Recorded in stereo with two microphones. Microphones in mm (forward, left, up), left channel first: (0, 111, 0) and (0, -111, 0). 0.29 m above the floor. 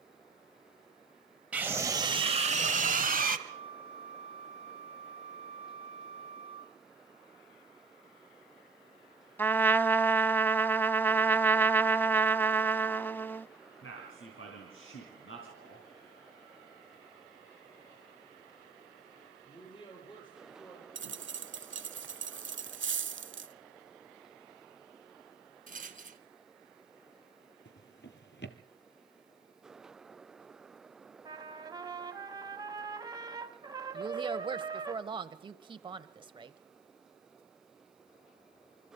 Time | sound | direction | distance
1.5 | a scream | 5° right (ahead or behind) | 1.6 m
3.5 | a flute | 25° right (ahead or behind) | 1.3 m
9.4 | a trumpet | 10° left (ahead or behind) | 0.5 m
13.8 | a man speaking | 65° left (ahead or behind) | 3.5 m
19.4 | a woman speaking | 20° left (ahead or behind) | 8 m
20.9 | a dropped coin | 60° right (ahead or behind) | 0.5 m
25.7 | a rattle | 35° right (ahead or behind) | 1.4 m
27.6 | a drawer | 55° left (ahead or behind) | 1.5 m
31.2 | a trumpet | 15° right (ahead or behind) | 1.5 m
33.9 | a woman speaking | 20° right (ahead or behind) | 1.0 m